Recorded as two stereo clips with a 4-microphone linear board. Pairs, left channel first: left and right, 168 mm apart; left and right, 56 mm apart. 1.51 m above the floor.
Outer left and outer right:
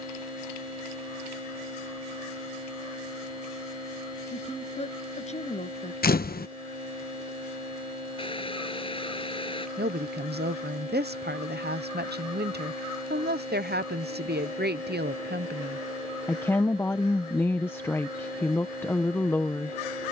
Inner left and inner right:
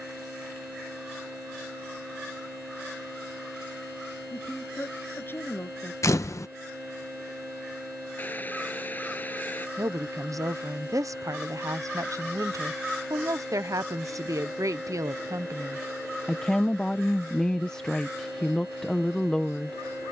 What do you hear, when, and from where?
4.3 s a woman speaking: 40° left (ahead or behind); by 5.9 s 45° left (ahead or behind)
6.0 s a camera shutter: 65° left (ahead or behind)
8.2 s boiling: 30° left (ahead or behind)
9.8 s a woman speaking: 75° right (ahead or behind)
16.3 s a woman speaking: 15° left (ahead or behind)